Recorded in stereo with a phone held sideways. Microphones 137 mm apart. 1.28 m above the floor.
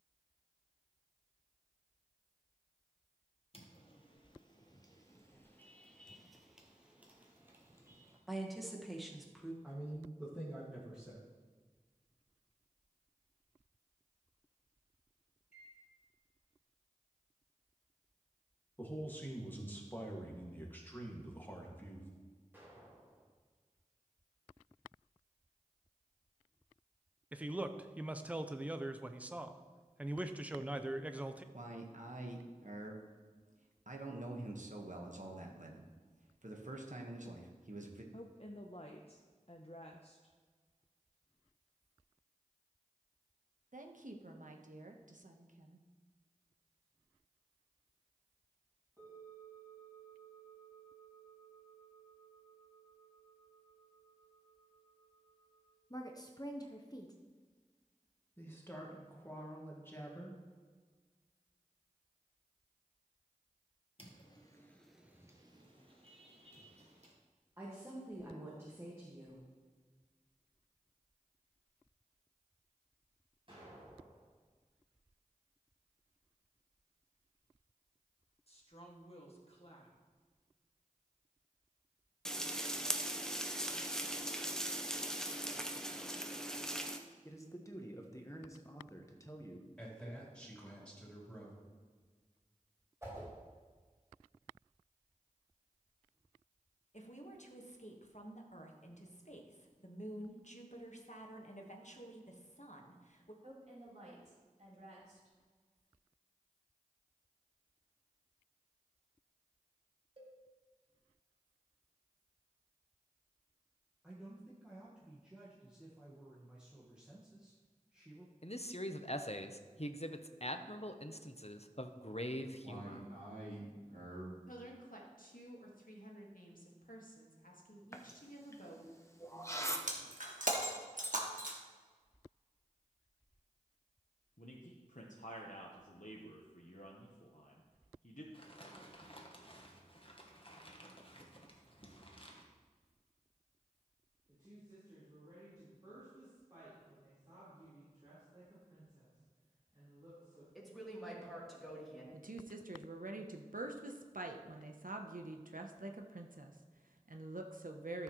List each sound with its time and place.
3.5 s footsteps: 45° left (ahead or behind), 1.7 m; by 8.2 s 20° right (ahead or behind), 2 m
8.3 s a woman speaking: centre (ahead or behind), 1.4 m
9.6 s a man speaking: 5° right (ahead or behind), 1.8 m
15.5 s a microwave: 60° left (ahead or behind), 3.5 m
18.8 s a man speaking: 15° left (ahead or behind), 1.7 m
22.5 s an explosion: 15° right (ahead or behind), 2.5 m
27.3 s a man speaking: 10° right (ahead or behind), 0.5 m
31.5 s a man speaking: 65° right (ahead or behind), 1.2 m
38.1 s a woman speaking: 45° left (ahead or behind), 0.6 m
43.7 s a woman speaking: 70° right (ahead or behind), 1.0 m
49.0 s a bell: 25° right (ahead or behind), 4.5 m
55.9 s a woman speaking: 30° left (ahead or behind), 0.7 m
58.4 s a woman speaking: 15° left (ahead or behind), 1.5 m
64.0 s footsteps: 40° left (ahead or behind), 1.7 m; by 67.1 s 55° right (ahead or behind), 3.5 m
67.6 s a woman speaking: 20° right (ahead or behind), 1.5 m
73.5 s an explosion: 40° right (ahead or behind), 3.5 m
78.5 s a woman speaking: 45° left (ahead or behind), 1.9 m
82.2 s frying: 5° left (ahead or behind), 0.7 m
87.2 s a man speaking: 20° left (ahead or behind), 1.1 m
89.8 s a man speaking: 5° left (ahead or behind), 3 m
93.0 s a whoosh: 20° right (ahead or behind), 4.5 m
96.9 s a woman speaking: 60° left (ahead or behind), 1.2 m
103.4 s a woman speaking: 60° right (ahead or behind), 3.5 m
110.2 s a cowbell: 45° right (ahead or behind), 1.7 m
114.0 s a man speaking: 5° right (ahead or behind), 1.3 m
118.4 s a man speaking: 50° left (ahead or behind), 0.6 m
122.6 s a man speaking: 80° right, 4 m
124.5 s a woman speaking: 85° left, 1.7 m
127.9 s a running tap: 20° left (ahead or behind), 0.8 m
129.9 s breaking glass: 70° right (ahead or behind), 1.3 m
134.4 s a man speaking: 70° left (ahead or behind), 0.9 m
138.3 s crumpling: 40° left (ahead or behind), 1.2 m
144.3 s a woman speaking: 35° right (ahead or behind), 4 m
150.6 s a woman speaking: centre (ahead or behind), 3 m
152.1 s a woman speaking: 80° right, 0.7 m